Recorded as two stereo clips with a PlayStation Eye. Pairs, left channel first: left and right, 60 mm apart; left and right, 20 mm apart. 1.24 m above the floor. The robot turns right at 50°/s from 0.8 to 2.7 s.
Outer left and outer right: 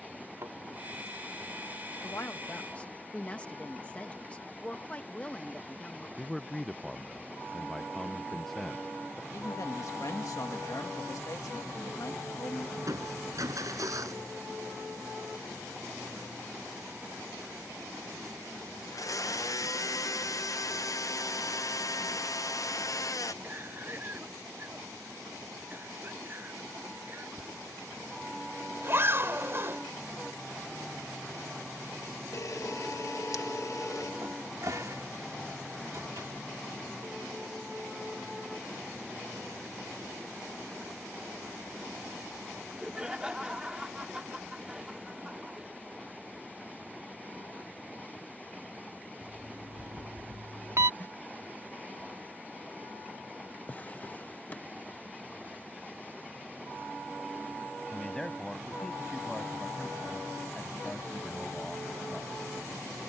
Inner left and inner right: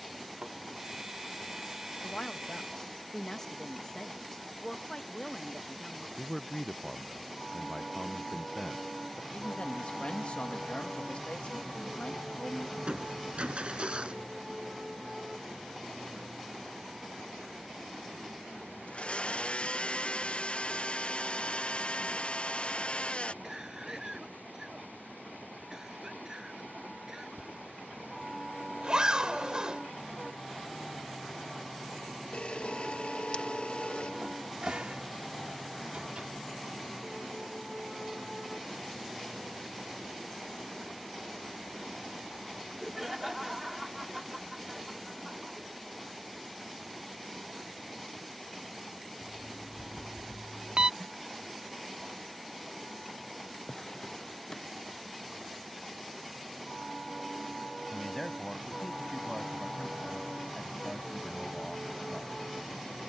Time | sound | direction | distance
0.4 | a thud | 50° right (ahead or behind) | ?
2.0 | a woman speaking | 125° left | ?
6.2 | a man speaking | 5° left (ahead or behind) | ?
9.3 | a man speaking | 70° left (ahead or behind) | ?
12.8 | crushing | 65° right (ahead or behind) | ?
18.9 | a blender | 70° left (ahead or behind) | ?
23.4 | a cough | 35° right (ahead or behind) | ?
27.4 | a zipper | 45° right (ahead or behind) | ?
32.3 | a camera shutter | 65° left (ahead or behind) | ?
34.2 | a cupboard door | 70° right (ahead or behind) | ?
42.5 | laughter | 10° right (ahead or behind) | ?
49.2 | an alarm clock | 55° right (ahead or behind) | ?
51.0 | a snare drum | 40° left (ahead or behind) | ?
53.7 | a drawer | 30° left (ahead or behind) | ?
57.9 | a man speaking | 10° left (ahead or behind) | ?